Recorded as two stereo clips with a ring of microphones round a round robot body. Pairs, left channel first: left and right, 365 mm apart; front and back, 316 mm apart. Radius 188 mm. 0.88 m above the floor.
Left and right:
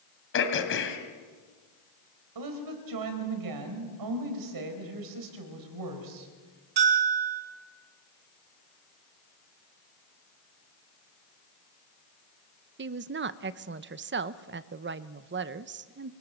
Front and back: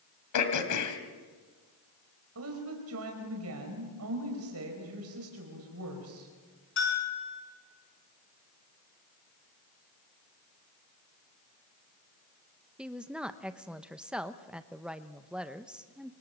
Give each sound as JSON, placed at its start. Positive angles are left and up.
{"t": 0.3, "sound": "throat clearing", "azimuth_deg": 30, "distance_m": 3.0}
{"t": 2.4, "sound": "a woman speaking", "azimuth_deg": -125, "distance_m": 4.5}
{"t": 6.8, "sound": "a bell", "azimuth_deg": -60, "distance_m": 4.5}
{"t": 12.8, "sound": "a woman speaking", "azimuth_deg": -95, "distance_m": 0.8}